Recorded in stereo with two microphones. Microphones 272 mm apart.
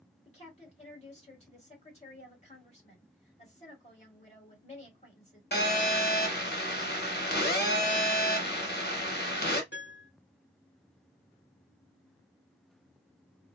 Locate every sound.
0.2 s a woman speaking: 25° left (ahead or behind), 1.8 m
5.5 s a phone buzzing: 40° left (ahead or behind), 1.0 m
9.7 s a piano: 45° left (ahead or behind), 1.0 m